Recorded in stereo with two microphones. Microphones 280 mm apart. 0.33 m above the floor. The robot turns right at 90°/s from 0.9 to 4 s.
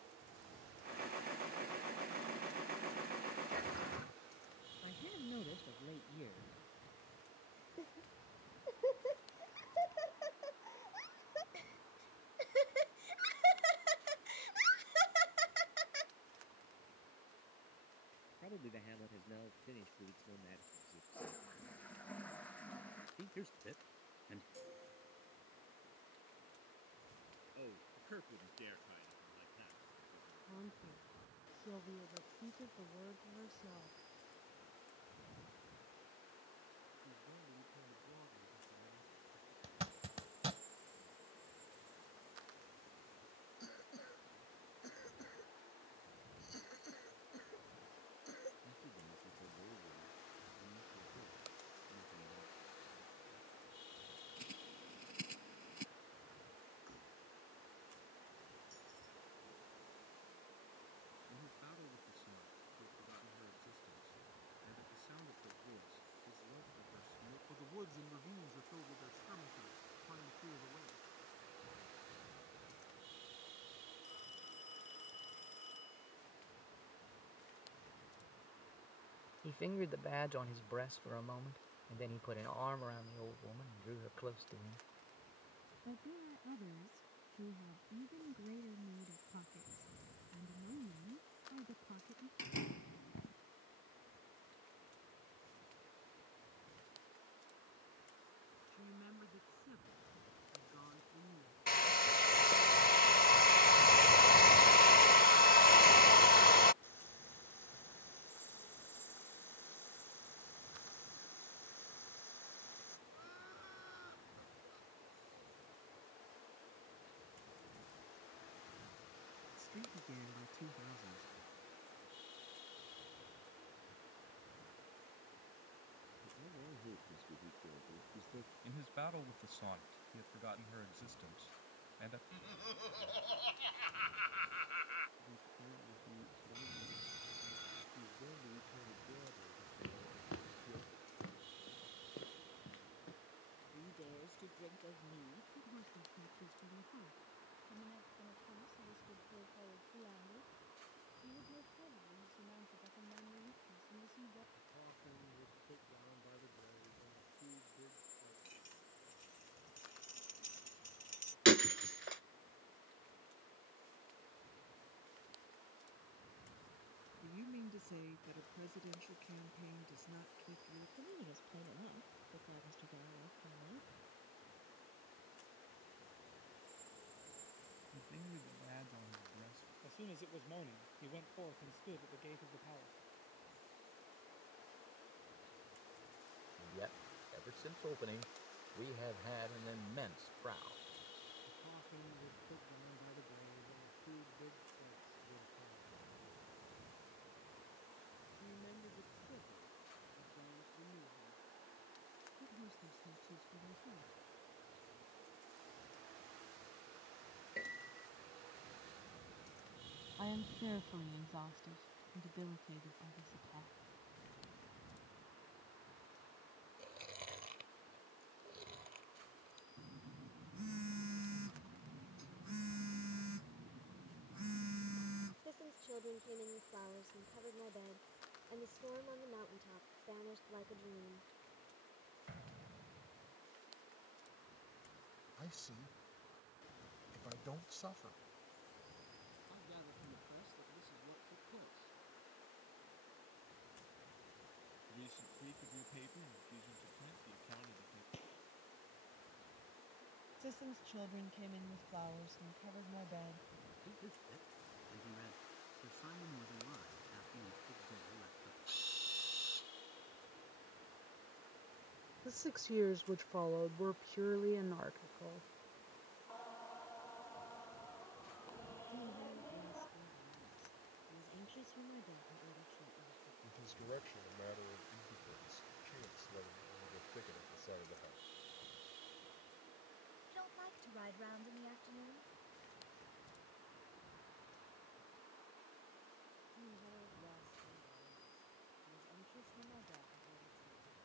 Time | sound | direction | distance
3.5 | a drawer | 155° right | ?
4.8 | a man speaking | 20° left (ahead or behind) | ?
7.8 | laughter | 10° left (ahead or behind) | ?
11.5 | laughter | 40° right (ahead or behind) | ?
18.4 | a man speaking | 35° left (ahead or behind) | ?
21.1 | a toilet flushing | 5° left (ahead or behind) | ?
23.2 | a man speaking | centre (ahead or behind) | ?
24.5 | a chime | 25° right (ahead or behind) | ?
27.6 | a man speaking | 65° right (ahead or behind) | ?
30.5 | a woman speaking | centre (ahead or behind) | ?
37.0 | a man speaking | 85° right | ?
39.6 | a zipper | 20° right (ahead or behind) | ?
43.6 | a cough | 55° left (ahead or behind) | ?
48.6 | a man speaking | 55° left (ahead or behind) | ?
54.4 | a bird | 80° right | ?
56.9 | keys jangling | 60° right (ahead or behind) | ?
61.3 | a man speaking | 70° right (ahead or behind) | ?
67.5 | a man speaking | 10° right (ahead or behind) | ?
74.0 | a phone ringing | 25° left (ahead or behind) | ?
79.4 | a man speaking | 5° left (ahead or behind) | ?
85.8 | a woman speaking | 40° right (ahead or behind) | ?
92.4 | a door slam | 80° left | ?
98.7 | a woman speaking | 65° right (ahead or behind) | ?
101.7 | a hair dryer | 35° left (ahead or behind) | ?
106.8 | frying | 5° left (ahead or behind) | ?
113.1 | crying | 65° right (ahead or behind) | ?
119.6 | a man speaking | 45° right (ahead or behind) | ?
126.2 | a man speaking | 40° right (ahead or behind) | ?
128.6 | a man speaking | 45° right (ahead or behind) | ?
132.3 | laughter | 55° left (ahead or behind) | ?
135.2 | a man speaking | 35° right (ahead or behind) | ?
136.6 | a bell | 80° right | ?
137.9 | a man speaking | 40° right (ahead or behind) | ?
139.8 | footsteps | 55° left (ahead or behind) | ?
143.7 | a woman speaking | 20° left (ahead or behind) | ?
145.6 | a woman speaking | 60° left (ahead or behind) | ?
147.7 | a woman speaking | 5° right (ahead or behind) | ?
154.6 | a man speaking | 50° left (ahead or behind) | ?
158.4 | cutlery clinking | 65° left (ahead or behind) | ?
161.4 | breaking glass | 45° right (ahead or behind) | ?
167.2 | a woman speaking | 80° right | ?
171.0 | a woman speaking | 45° right (ahead or behind) | ?
177.9 | a man speaking | 30° right (ahead or behind) | ?
179.8 | a man speaking | 25° left (ahead or behind) | ?
186.6 | a man speaking | 15° right (ahead or behind) | ?
191.5 | a man speaking | 70° left (ahead or behind) | ?
198.3 | a woman speaking | 45° left (ahead or behind) | ?
202.4 | a woman speaking | 40° right (ahead or behind) | ?
207.6 | a piano | 35° left (ahead or behind) | ?
210.2 | a woman speaking | 15° right (ahead or behind) | ?
216.8 | chewing | 30° right (ahead or behind) | ?
219.8 | a phone buzzing | 80° right | ?
225.4 | a woman speaking | 20° right (ahead or behind) | ?
232.3 | an explosion | 45° right (ahead or behind) | ?
235.4 | a man speaking | centre (ahead or behind) | ?
239.5 | a man speaking | 80° right | ?
244.9 | a man speaking | 25° left (ahead or behind) | ?
248.1 | a gunshot | 25° left (ahead or behind) | ?
250.4 | a woman speaking | 25° right (ahead or behind) | ?
253.8 | a man speaking | 10° left (ahead or behind) | ?
258.7 | a drill | 65° left (ahead or behind) | ?
262.2 | a woman speaking | 15° right (ahead or behind) | ?
266.3 | singing | 10° left (ahead or behind) | ?
268.9 | a woman speaking | 55° left (ahead or behind) | ?
273.4 | a man speaking | 35° left (ahead or behind) | ?
280.3 | a woman speaking | 45° right (ahead or behind) | ?
286.5 | a woman speaking | 20° right (ahead or behind) | ?